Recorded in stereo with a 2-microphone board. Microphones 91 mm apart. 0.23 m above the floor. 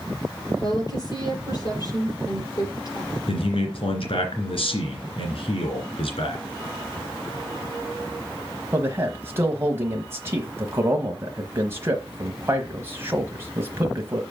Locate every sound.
0.6 s a woman speaking: 35° left (ahead or behind), 6 m
3.3 s a man speaking: 70° left (ahead or behind), 2.5 m
8.7 s a man speaking: 25° right (ahead or behind), 1.0 m